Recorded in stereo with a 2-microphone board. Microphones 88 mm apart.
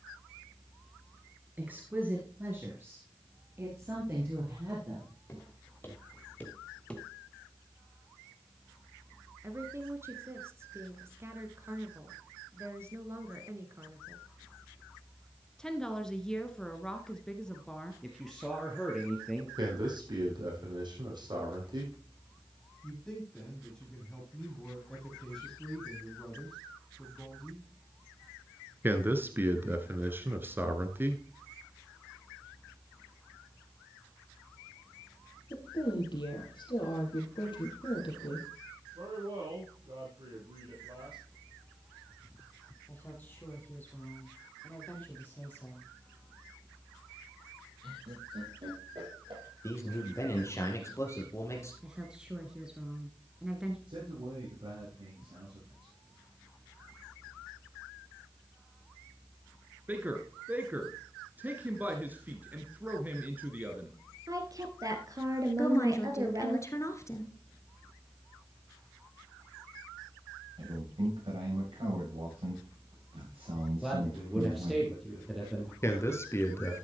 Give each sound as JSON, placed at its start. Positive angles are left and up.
{"t": 1.6, "sound": "a woman speaking", "side_deg": -20, "distance_m": 1.9}
{"t": 5.3, "sound": "footsteps", "side_deg": 30, "distance_m": 3.0}
{"t": 9.4, "sound": "a woman speaking", "side_deg": -30, "distance_m": 1.5}
{"t": 15.6, "sound": "a woman speaking", "side_deg": 10, "distance_m": 1.3}
{"t": 18.0, "sound": "a man speaking", "side_deg": 0, "distance_m": 1.9}
{"t": 19.6, "sound": "a man speaking", "side_deg": -55, "distance_m": 5.0}
{"t": 22.8, "sound": "a man speaking", "side_deg": 10, "distance_m": 5.5}
{"t": 28.8, "sound": "a man speaking", "side_deg": -25, "distance_m": 1.2}
{"t": 35.5, "sound": "a woman speaking", "side_deg": 60, "distance_m": 3.5}
{"t": 39.0, "sound": "a man speaking", "side_deg": -65, "distance_m": 4.0}
{"t": 42.9, "sound": "a woman speaking", "side_deg": 20, "distance_m": 4.0}
{"t": 47.8, "sound": "laughter", "side_deg": -70, "distance_m": 4.5}
{"t": 49.6, "sound": "a man speaking", "side_deg": 30, "distance_m": 3.0}
{"t": 51.8, "sound": "a woman speaking", "side_deg": -10, "distance_m": 1.5}
{"t": 53.9, "sound": "a man speaking", "side_deg": -70, "distance_m": 5.0}
{"t": 59.9, "sound": "a man speaking", "side_deg": -20, "distance_m": 1.3}
{"t": 64.3, "sound": "a woman speaking", "side_deg": -45, "distance_m": 1.9}
{"t": 65.6, "sound": "a woman speaking", "side_deg": 35, "distance_m": 1.2}
{"t": 70.6, "sound": "a man speaking", "side_deg": -85, "distance_m": 8.0}
{"t": 73.8, "sound": "a man speaking", "side_deg": 0, "distance_m": 3.5}
{"t": 75.8, "sound": "a man speaking", "side_deg": 30, "distance_m": 1.8}